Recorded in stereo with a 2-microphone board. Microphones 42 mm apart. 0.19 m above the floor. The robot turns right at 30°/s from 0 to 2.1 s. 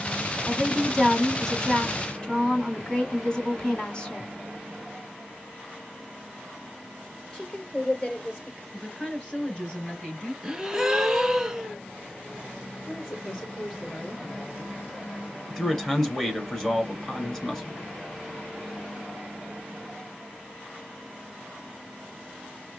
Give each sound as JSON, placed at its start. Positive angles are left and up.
{"t": 0.5, "sound": "a woman speaking", "side_deg": 5, "distance_m": 1.5}
{"t": 7.3, "sound": "a woman speaking", "side_deg": 20, "distance_m": 3.5}
{"t": 8.7, "sound": "a woman speaking", "side_deg": 20, "distance_m": 3.5}
{"t": 10.4, "sound": "a gasp", "side_deg": -10, "distance_m": 0.8}
{"t": 12.9, "sound": "a woman speaking", "side_deg": 10, "distance_m": 3.0}
{"t": 15.5, "sound": "a man speaking", "side_deg": 10, "distance_m": 2.5}